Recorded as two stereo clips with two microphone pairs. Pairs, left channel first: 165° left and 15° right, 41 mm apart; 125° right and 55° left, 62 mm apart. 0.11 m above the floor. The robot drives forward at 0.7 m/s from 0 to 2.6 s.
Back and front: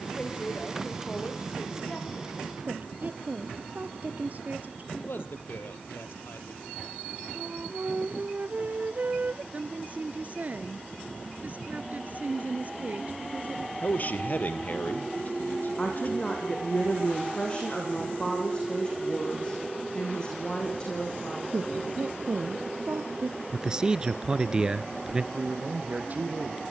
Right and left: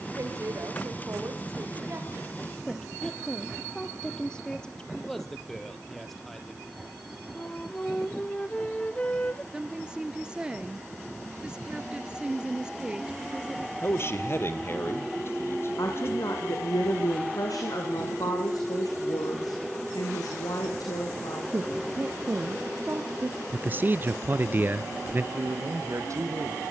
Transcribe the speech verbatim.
Who was the girl last I listened? Something seemed to say. This captive sings in his cage because it is... How is she heading, Harry? I could not get rid of the impression of my father's fake words in his white, terrified face. But the siege of Potidaea... Then we remained here two days.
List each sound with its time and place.
0.2 s a woman speaking: 95° left, 8 m; by 2.5 s 105° left, 8 m
2.7 s a woman speaking: 50° right, 2.5 m
4.9 s a man speaking: 150° left, 4 m
7.3 s a flute: 55° right, 1.3 m
9.5 s a woman speaking: 10° right, 2 m
13.8 s a man speaking: 160° right, 2.5 m
15.8 s a woman speaking: 130° right, 7.5 m
21.5 s a woman speaking: 5° left, 4 m
23.5 s a man speaking: 35° left, 1.3 m
25.3 s a man speaking: 30° left, 3.5 m